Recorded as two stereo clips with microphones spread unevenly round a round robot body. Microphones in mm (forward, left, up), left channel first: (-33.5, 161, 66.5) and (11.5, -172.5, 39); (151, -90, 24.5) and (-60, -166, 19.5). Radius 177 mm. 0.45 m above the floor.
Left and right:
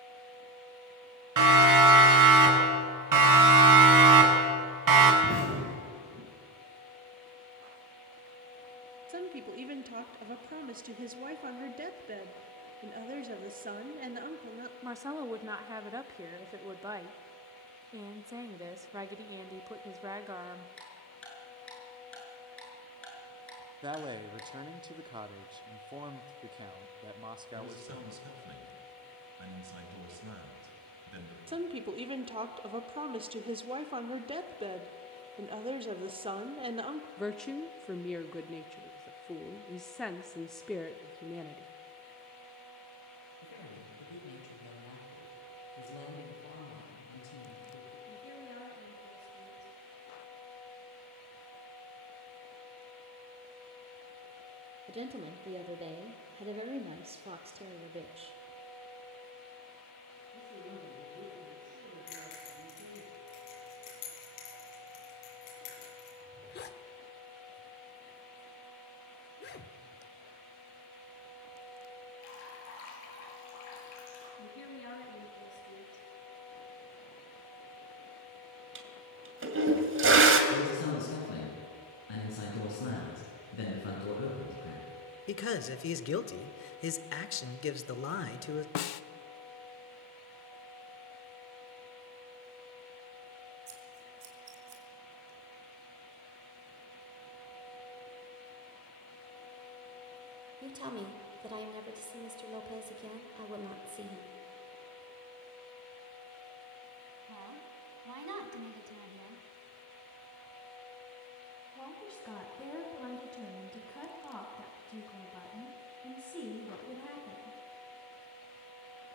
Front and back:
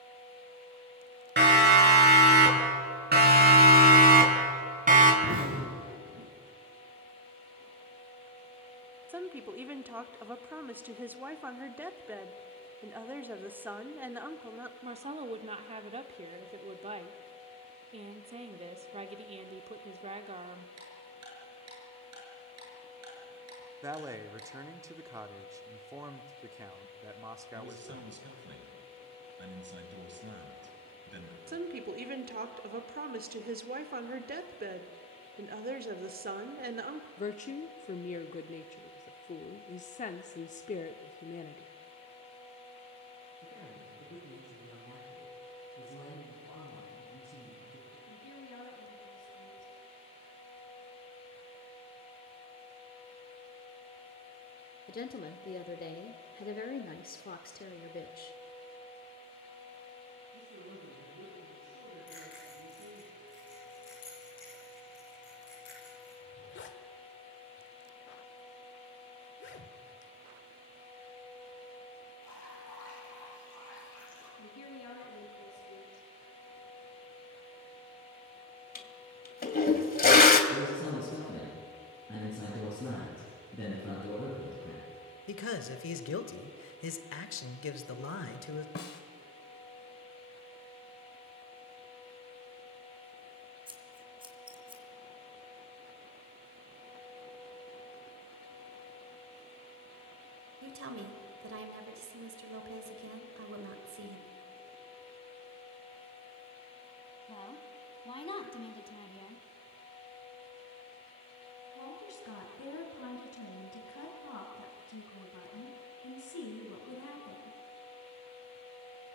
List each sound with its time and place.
1.4 s a siren: 120° right, 7.5 m; by 5.1 s 105° right, 4.5 m
5.2 s an explosion: 140° right, 7.5 m
9.1 s a woman speaking: 90° right, 1.3 m
14.8 s a woman speaking: 145° right, 1.1 m
20.8 s ticking: 175° right, 6.5 m
23.8 s a man speaking: 115° right, 0.9 m
27.5 s a man speaking: 130° right, 3.5 m
31.5 s a woman speaking: 145° right, 1.4 m
37.2 s a woman speaking: straight ahead, 0.8 m
43.4 s a man speaking: 85° left, 9.5 m
48.1 s a woman speaking: 40° left, 3.5 m
54.9 s a woman speaking: 20° right, 1.2 m
60.3 s a man speaking: 150° right, 8.5 m
62.1 s a bell: 90° left, 9.5 m
66.2 s a zipper: 40° left, 1.4 m
72.2 s dripping: 100° left, 9.5 m
74.4 s a woman speaking: 55° left, 5 m
78.8 s a toilet flushing: 30° right, 2.5 m
80.5 s a man speaking: 105° left, 6.5 m
85.3 s a man speaking: 45° left, 1.4 m
88.8 s a snare drum: 75° left, 0.8 m
93.7 s scissors: 90° right, 3.5 m
100.6 s a woman speaking: 155° right, 2 m
107.3 s a woman speaking: 45° right, 3 m
111.8 s a woman speaking: 10° left, 3.5 m